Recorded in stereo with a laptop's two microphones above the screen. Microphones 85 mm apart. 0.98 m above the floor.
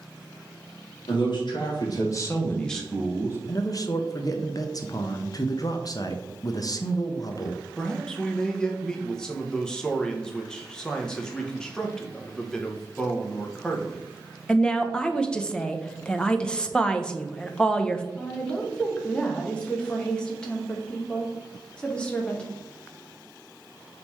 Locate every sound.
1.1 s a man speaking: 65° left (ahead or behind), 1.8 m; by 3.4 s 30° right (ahead or behind), 1.0 m
3.5 s a man speaking: 45° left (ahead or behind), 0.6 m
7.8 s a man speaking: 10° left (ahead or behind), 0.7 m
14.5 s a woman speaking: 10° left (ahead or behind), 0.5 m
18.2 s a woman speaking: 15° left (ahead or behind), 0.8 m